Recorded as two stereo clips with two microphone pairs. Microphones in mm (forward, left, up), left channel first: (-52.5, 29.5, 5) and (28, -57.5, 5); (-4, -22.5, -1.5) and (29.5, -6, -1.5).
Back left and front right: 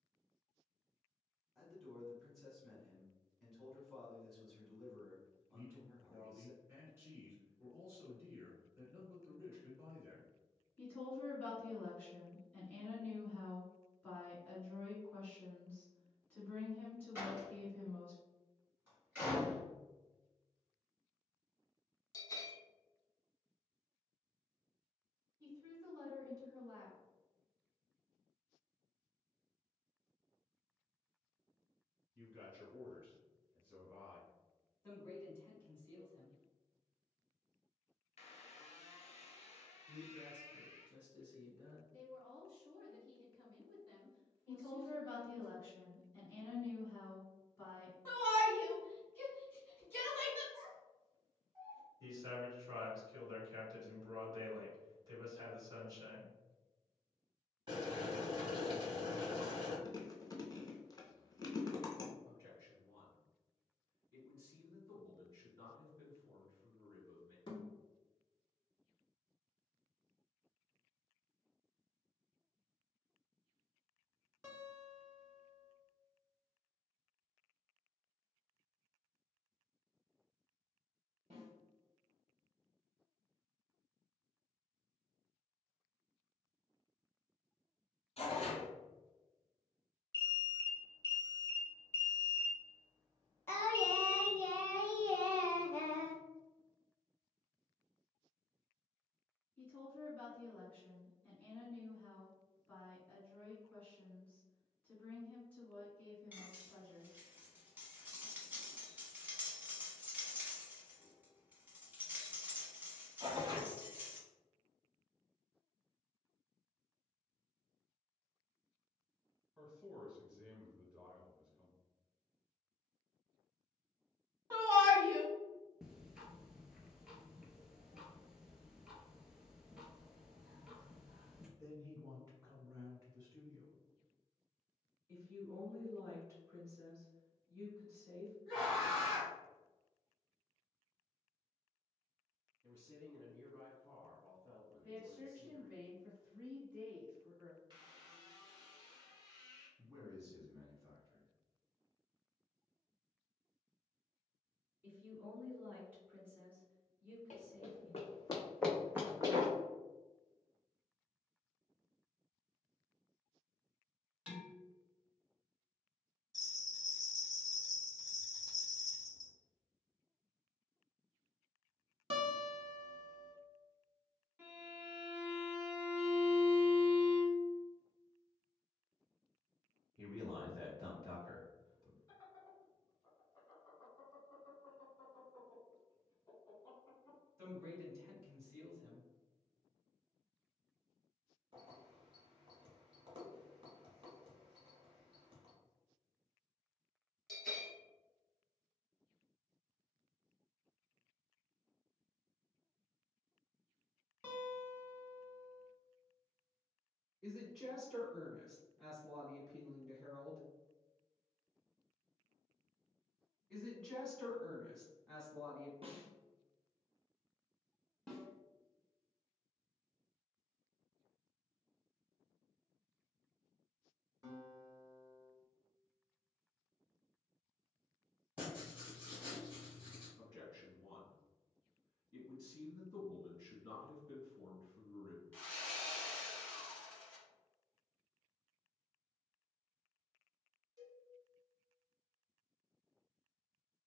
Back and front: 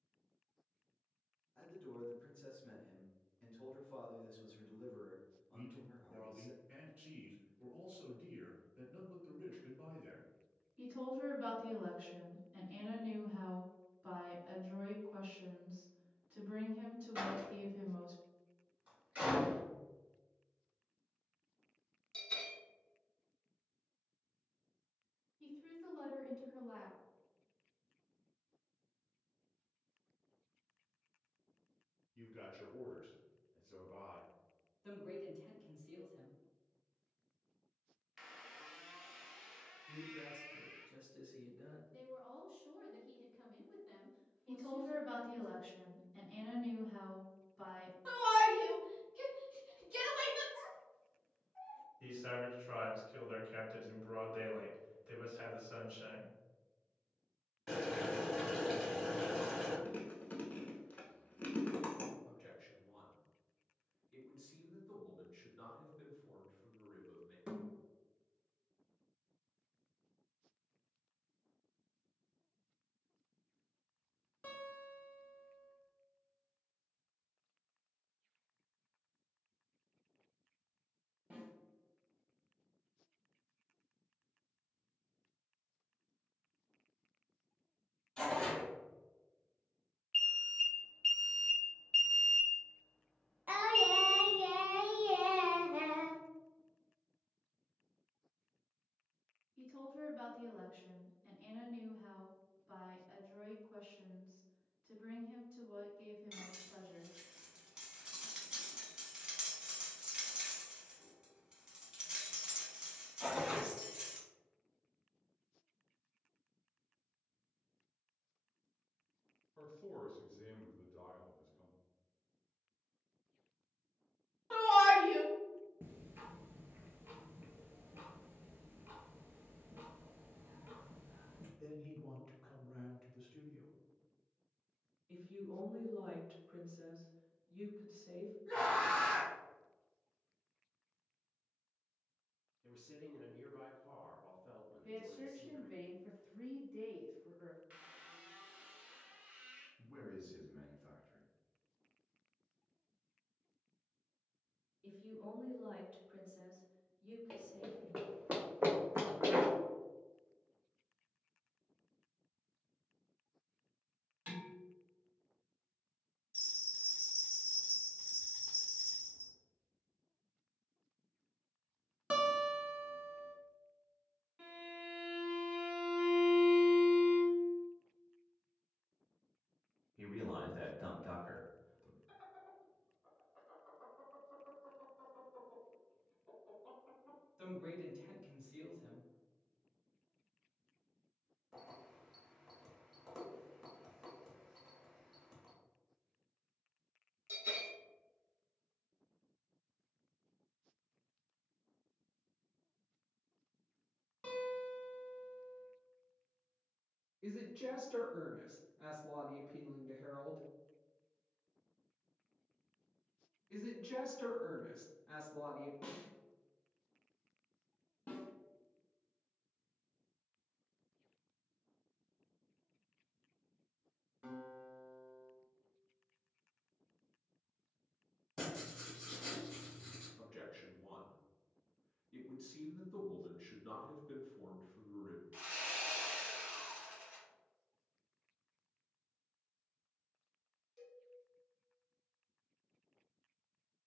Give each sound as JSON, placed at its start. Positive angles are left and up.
{"t": 1.6, "sound": "a man speaking", "azimuth_deg": -140, "distance_m": 1.1}
{"t": 5.5, "sound": "a man speaking", "azimuth_deg": 10, "distance_m": 1.5}
{"t": 10.8, "sound": "a woman speaking", "azimuth_deg": 60, "distance_m": 1.6}
{"t": 17.1, "sound": "a door slam", "azimuth_deg": 20, "distance_m": 1.5}
{"t": 22.1, "sound": "a bell", "azimuth_deg": 155, "distance_m": 0.5}
{"t": 25.4, "sound": "a woman speaking", "azimuth_deg": -60, "distance_m": 1.4}
{"t": 32.1, "sound": "a man speaking", "azimuth_deg": -95, "distance_m": 1.3}
{"t": 34.8, "sound": "a man speaking", "azimuth_deg": 115, "distance_m": 1.2}
{"t": 38.2, "sound": "a squeak", "azimuth_deg": 110, "distance_m": 0.5}
{"t": 39.9, "sound": "a man speaking", "azimuth_deg": 20, "distance_m": 1.5}
{"t": 41.9, "sound": "a woman speaking", "azimuth_deg": -35, "distance_m": 1.7}
{"t": 44.5, "sound": "a woman speaking", "azimuth_deg": 110, "distance_m": 1.4}
{"t": 48.0, "sound": "a shout", "azimuth_deg": 65, "distance_m": 1.7}
{"t": 50.5, "sound": "a child speaking", "azimuth_deg": -80, "distance_m": 1.1}
{"t": 52.0, "sound": "a man speaking", "azimuth_deg": -10, "distance_m": 1.4}
{"t": 57.7, "sound": "boiling", "azimuth_deg": -65, "distance_m": 1.1}
{"t": 59.9, "sound": "chewing", "azimuth_deg": 180, "distance_m": 0.5}
{"t": 62.3, "sound": "a man speaking", "azimuth_deg": 120, "distance_m": 1.5}
{"t": 67.5, "sound": "a thud", "azimuth_deg": 85, "distance_m": 0.7}
{"t": 74.4, "sound": "a guitar", "azimuth_deg": -110, "distance_m": 0.8}
{"t": 81.3, "sound": "a snare drum", "azimuth_deg": -20, "distance_m": 1.2}
{"t": 88.2, "sound": "tearing paper", "azimuth_deg": 135, "distance_m": 0.9}
{"t": 90.1, "sound": "an alarm", "azimuth_deg": -85, "distance_m": 0.8}
{"t": 93.5, "sound": "singing", "azimuth_deg": 65, "distance_m": 0.6}
{"t": 99.6, "sound": "a woman speaking", "azimuth_deg": 65, "distance_m": 1.9}
{"t": 106.3, "sound": "cutlery clinking", "azimuth_deg": 5, "distance_m": 0.7}
{"t": 113.2, "sound": "tearing paper", "azimuth_deg": -30, "distance_m": 0.5}
{"t": 119.6, "sound": "a man speaking", "azimuth_deg": -125, "distance_m": 1.1}
{"t": 124.5, "sound": "a shout", "azimuth_deg": -85, "distance_m": 1.3}
{"t": 125.8, "sound": "ticking", "azimuth_deg": 35, "distance_m": 0.5}
{"t": 131.6, "sound": "a man speaking", "azimuth_deg": -75, "distance_m": 1.3}
{"t": 135.1, "sound": "a woman speaking", "azimuth_deg": 0, "distance_m": 1.5}
{"t": 138.5, "sound": "a scream", "azimuth_deg": -140, "distance_m": 1.5}
{"t": 142.6, "sound": "a man speaking", "azimuth_deg": 135, "distance_m": 1.5}
{"t": 144.8, "sound": "a woman speaking", "azimuth_deg": 5, "distance_m": 1.5}
{"t": 147.7, "sound": "a squeak", "azimuth_deg": -10, "distance_m": 1.0}
{"t": 149.8, "sound": "a man speaking", "azimuth_deg": -35, "distance_m": 1.7}
{"t": 154.8, "sound": "a woman speaking", "azimuth_deg": 20, "distance_m": 1.9}
{"t": 157.3, "sound": "running footsteps", "azimuth_deg": 125, "distance_m": 1.1}
{"t": 164.3, "sound": "dishes clattering", "azimuth_deg": 30, "distance_m": 1.4}
{"t": 166.3, "sound": "a bell", "azimuth_deg": 5, "distance_m": 1.0}
{"t": 172.1, "sound": "a guitar", "azimuth_deg": -25, "distance_m": 0.6}
{"t": 174.4, "sound": "a violin", "azimuth_deg": 10, "distance_m": 0.9}
{"t": 180.0, "sound": "a man speaking", "azimuth_deg": -10, "distance_m": 1.5}
{"t": 182.1, "sound": "laughter", "azimuth_deg": 125, "distance_m": 1.1}
{"t": 187.4, "sound": "a man speaking", "azimuth_deg": -5, "distance_m": 1.8}
{"t": 191.5, "sound": "keys jangling", "azimuth_deg": -55, "distance_m": 0.9}
{"t": 197.3, "sound": "a bell", "azimuth_deg": 45, "distance_m": 1.0}
{"t": 204.2, "sound": "a guitar", "azimuth_deg": -165, "distance_m": 0.7}
{"t": 207.2, "sound": "a woman speaking", "azimuth_deg": 40, "distance_m": 1.3}
{"t": 213.5, "sound": "a woman speaking", "azimuth_deg": -155, "distance_m": 1.3}
{"t": 215.8, "sound": "a snare drum", "azimuth_deg": -90, "distance_m": 0.6}
{"t": 218.1, "sound": "a snare drum", "azimuth_deg": -145, "distance_m": 0.6}
{"t": 224.2, "sound": "a guitar", "azimuth_deg": 0, "distance_m": 1.2}
{"t": 228.4, "sound": "writing", "azimuth_deg": -85, "distance_m": 1.6}
{"t": 230.2, "sound": "a man speaking", "azimuth_deg": 110, "distance_m": 1.9}
{"t": 235.3, "sound": "sawing", "azimuth_deg": 55, "distance_m": 1.6}
{"t": 240.8, "sound": "a cowbell", "azimuth_deg": -65, "distance_m": 0.9}